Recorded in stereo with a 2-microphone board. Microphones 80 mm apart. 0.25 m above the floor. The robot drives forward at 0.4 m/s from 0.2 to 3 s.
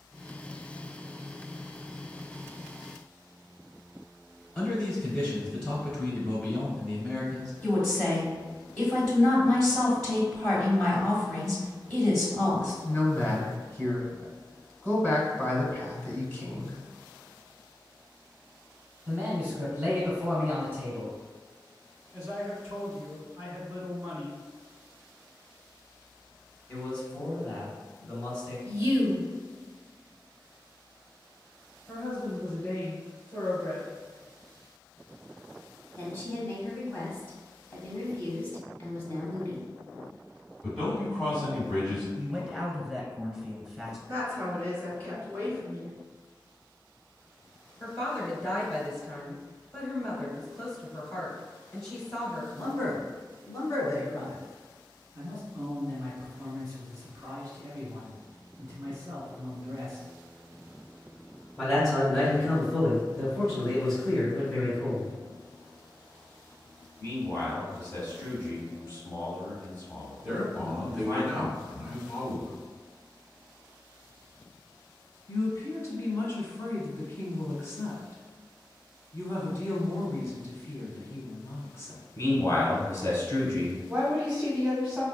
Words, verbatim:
Under these conditions, the talk between de Bourguignon and the Americans... He would say, if I do not myself take part in my offerings, it is false. No matter. Here, go back by the path that you came. The manuscript lay before me on the table. As I have told you, I had little money. It was for that the Mustang... You! Her husband was a bay thoroughbred. Then she had made her request, had been refused, and was now wounded. But don't you cross any bridges? We went out of that cornfield fast. That's how it is I'm kept away from you. Her father had died by this time, but her mother was close to her heart, and she saw her. Lumber! Lumber later on. I must own that my performance was a surprise to everyone, and to myself among the rest. By that time, I had come fully, though fortunately it was clear, but very cold. Meanwhile, the sastrugi grew smaller and smaller. Thereupon, they went out, and I followed them. You appear to be much afraid that the king will accept. You have a deal more reason to fear that he will not accept. Meanwhile, the sastrugi... Why would he see the other side?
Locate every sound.
4.5 s a man speaking: 10° left (ahead or behind), 0.9 m
7.6 s a woman speaking: 5° left (ahead or behind), 1.6 m
12.8 s a man speaking: 15° left (ahead or behind), 1.1 m
19.1 s a man speaking: 20° right (ahead or behind), 1.0 m
22.1 s a man speaking: 30° right (ahead or behind), 1.7 m
26.7 s a man speaking: 15° left (ahead or behind), 1.7 m
28.7 s a woman speaking: 30° right (ahead or behind), 1.3 m
31.9 s a woman speaking: 25° left (ahead or behind), 1.1 m
36.0 s a woman speaking: 25° left (ahead or behind), 1.4 m
40.6 s a man speaking: 10° left (ahead or behind), 2.0 m
42.2 s a man speaking: 5° right (ahead or behind), 1.1 m
44.1 s a woman speaking: 35° right (ahead or behind), 2.0 m
47.8 s a woman speaking: 10° left (ahead or behind), 1.0 m
52.5 s a man speaking: 35° left (ahead or behind), 1.3 m
55.1 s a man speaking: 30° right (ahead or behind), 2.0 m
61.6 s a man speaking: centre (ahead or behind), 1.5 m
67.0 s a man speaking: 25° left (ahead or behind), 1.8 m
70.2 s a man speaking: 10° right (ahead or behind), 1.6 m
75.3 s a woman speaking: 35° left (ahead or behind), 1.4 m
82.2 s a man speaking: 35° left (ahead or behind), 1.1 m
83.9 s a woman speaking: 20° right (ahead or behind), 1.1 m